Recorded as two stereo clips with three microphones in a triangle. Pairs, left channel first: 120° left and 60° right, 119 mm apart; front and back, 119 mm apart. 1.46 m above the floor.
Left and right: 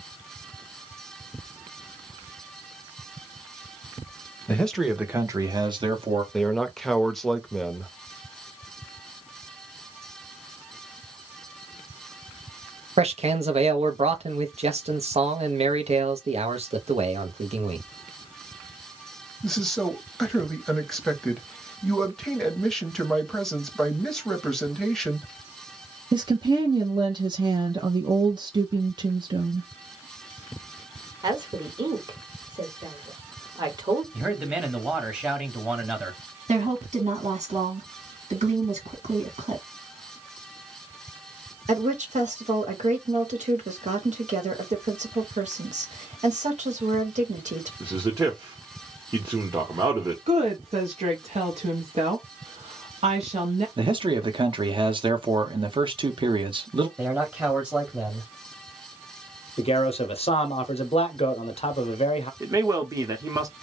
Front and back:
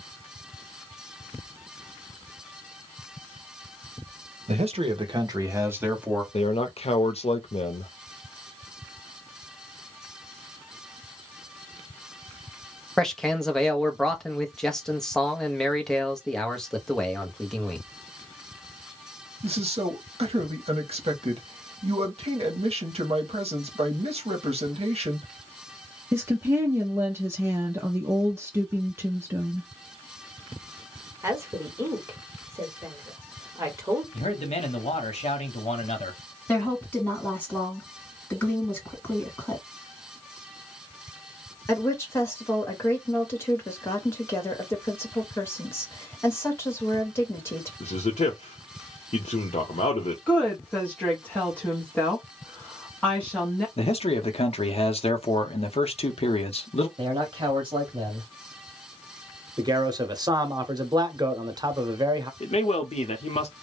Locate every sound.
4.5 s a man speaking: 165° right, 0.8 m; by 6.2 s 95° right, 1.1 m
6.3 s a man speaking: 30° left, 0.5 m
13.0 s a man speaking: 85° right, 0.6 m
19.4 s a man speaking: 155° right, 0.9 m
26.1 s a woman speaking: 115° right, 0.6 m
31.2 s a woman speaking: 115° right, 1.2 m
34.1 s a man speaking: 20° left, 0.8 m
36.5 s a woman speaking: 75° right, 1.6 m
41.7 s a woman speaking: 70° right, 1.1 m
47.8 s a man speaking: straight ahead, 0.7 m
50.3 s a woman speaking: 80° right, 0.9 m
53.8 s a man speaking: 20° right, 0.6 m
57.0 s a man speaking: 140° right, 1.1 m
59.6 s a man speaking: 130° left, 0.7 m
62.4 s a man speaking: straight ahead, 0.7 m